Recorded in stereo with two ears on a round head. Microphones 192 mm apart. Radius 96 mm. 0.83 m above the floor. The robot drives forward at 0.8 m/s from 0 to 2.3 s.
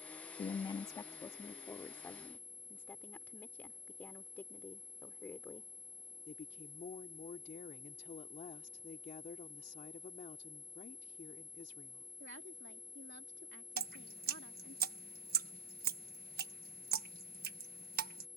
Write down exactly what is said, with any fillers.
The young man in spectacles moved forward suddenly, and stepping up to Mitya, began with dignity, though hurriedly. They became more and more daring until at last they gathered on the side of a mountain right here in Israel. Throughout his life, he loved to act and sing, got up and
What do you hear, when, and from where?
0.4 s a woman speaking: 25° left (ahead or behind); by 5.7 s 10° left (ahead or behind)
6.3 s a woman speaking: 35° left (ahead or behind)
12.2 s a woman speaking: 55° right (ahead or behind)
13.8 s dripping: 45° right (ahead or behind)